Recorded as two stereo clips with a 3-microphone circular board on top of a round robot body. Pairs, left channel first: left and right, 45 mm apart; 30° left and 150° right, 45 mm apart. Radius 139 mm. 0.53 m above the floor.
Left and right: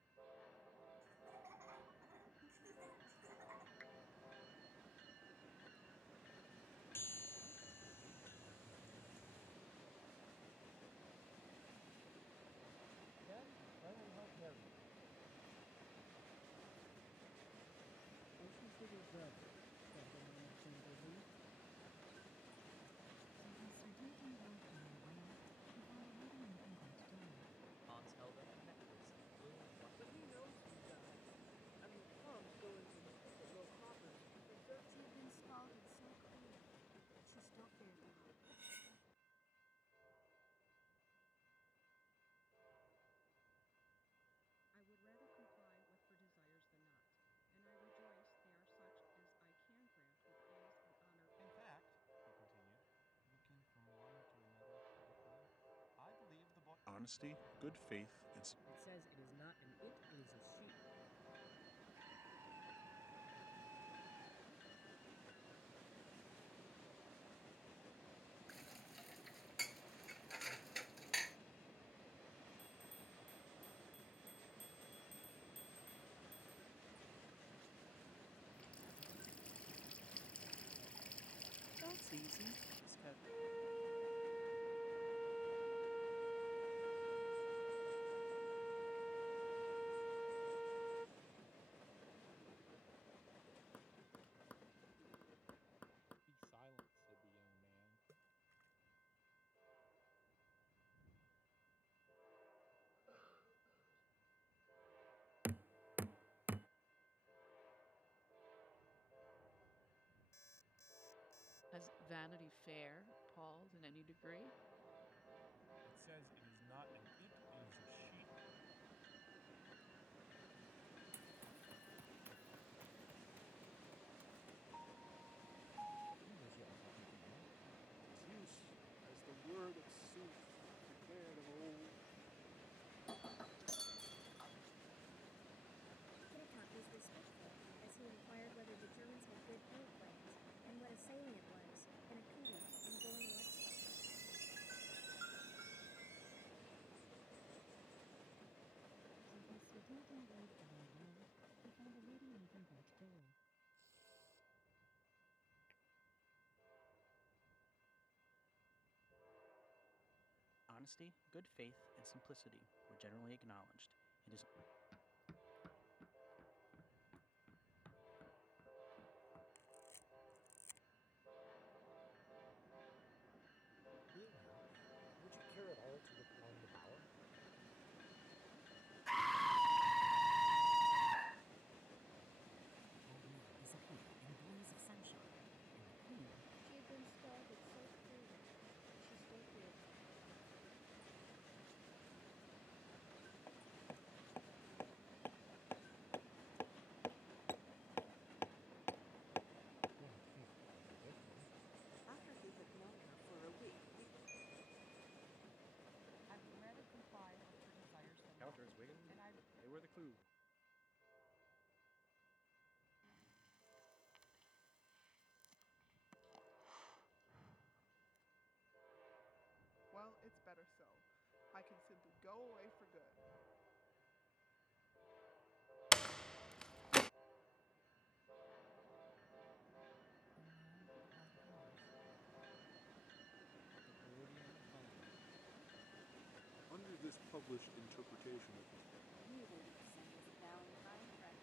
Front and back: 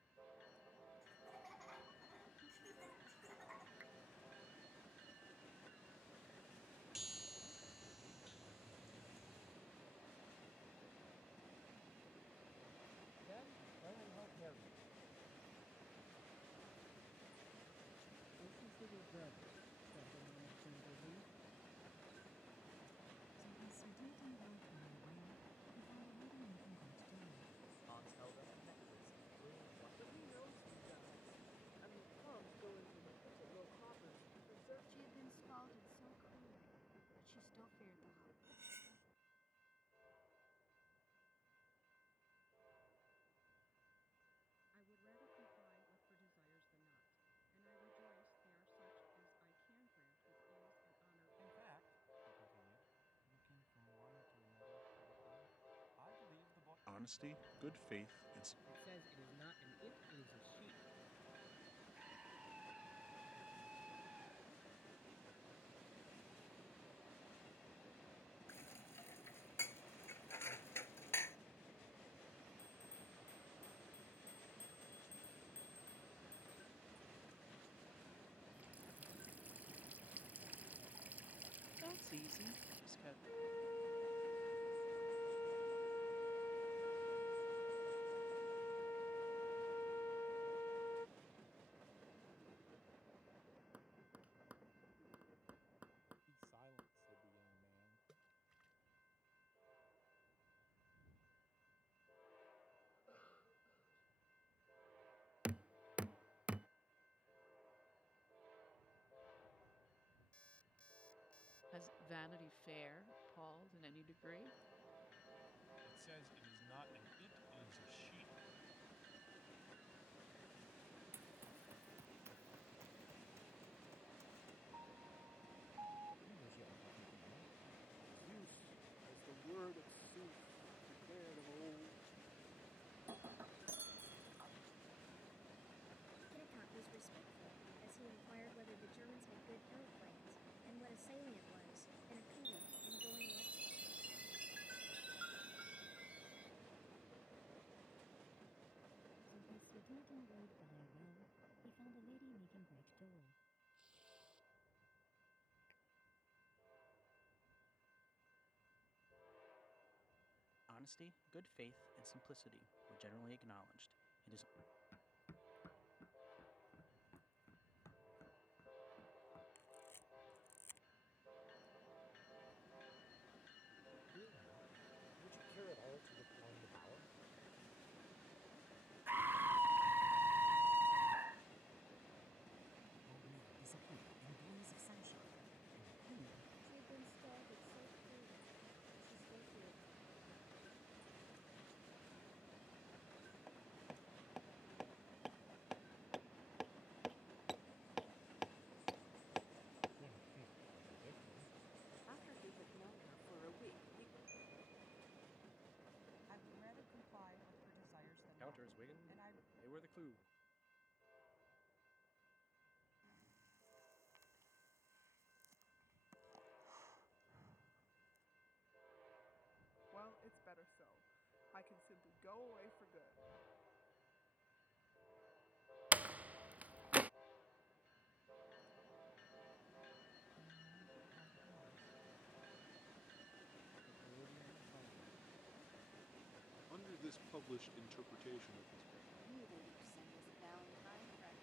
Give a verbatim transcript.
Then, when I help him. This is the good. Something mentioned to me. Hans held up a necklace of blue and white. But he knows you guys. I mean, Hans going to the little coppers. She had been scalded so clean. She still feared the hoppers. I would rather comply with her desires than not, and I rejoice they are such as I can grant with ease and honor. In fact, he continued, looking from one to another of the four, I believe the book... Honesty, good faith, and... It says it is not an it, it is a sheep. That's easy. Just got... Be silent, said the young man. Has Vanity Fair palled in any degree? It says it is not an it, it is a sheep. Zeus, as the word of Zeus declared of old. Hitchcock was respectful as he inquired whether the Germans had good road plans and what a salient was, and a pity in going left. As he stood on the road down the road, he found a lady making black dough. Honesty, good faith, and simplicity were generally acknowledged. It is... Would you care at all to look along the bower? Only disappeared in beams of sunshine, and the queen... She had been scalded so clean. She still feared. After he had known her for a week, he... I would rather comply with her desires than counters, Wigan. And I... They were the clue. Well, it's better so. I can simply go away for good. Under this published interpretation of his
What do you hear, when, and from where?
1.0 s laughter: 60° right
3.8 s a clap: 160° left
7.0 s a chime: 125° left
13.3 s a man speaking: 45° right
18.4 s a woman speaking: 115° left
23.4 s a woman speaking: 30° left
27.9 s a man speaking: straight ahead
30.0 s a woman speaking: 40° left
34.9 s a woman speaking: 95° left
38.4 s cutlery clinking: 130° right
44.7 s a woman speaking: 155° left
51.4 s a man speaking: 165° left
56.9 s a man speaking: 160° left
58.7 s a man speaking: 90° left
61.9 s a scream: 85° right
68.5 s dishes clattering: straight ahead
72.6 s a bell: straight ahead
78.5 s a running tap: 155° left
81.8 s a woman speaking: 95° left
83.3 s a flute: 5° left
93.7 s tapping: 150° left
96.3 s a man speaking: 155° right
98.1 s a splash: 75° right
102.9 s a cough: 30° right
105.5 s knocking: 100° right
110.3 s an alarm clock: 95° left
111.7 s a woman speaking: 55° left
115.8 s a man speaking: 60° right
121.1 s running footsteps: 120° right; by 124.6 s 140° right
124.7 s a piano: 170° right
126.2 s a man speaking: 60° left
128.2 s a man speaking: 20° right
133.0 s breaking glass: 170° left
136.3 s a woman speaking: 125° left
142.4 s a chime: 90° right
149.3 s a woman speaking: 25° right
153.7 s tearing paper: 80° right
155.7 s tapping: 40° left
160.7 s a man speaking: 65° left
164.6 s running footsteps: 10° right; by 169.4 s 55° left
169.6 s a camera shutter: 65° left
174.1 s a man speaking: 60° left
179.1 s a scream: straight behind
182.9 s a woman speaking: 135° right
186.6 s a woman speaking: 160° right
193.5 s hammering: 125° left
200.0 s a man speaking: 90° right
202.1 s a woman speaking: 75° left
204.3 s a chime: 175° left
206.3 s a woman speaking: 135° right
208.4 s a man speaking: 40° right
213.0 s breathing: 160° right
219.9 s a woman speaking: 35° left
225.9 s a door slam: 165° left
230.4 s a woman speaking: 135° right
233.9 s a man speaking: 20° left
236.7 s a man speaking: 100° left
238.9 s a woman speaking: 130° left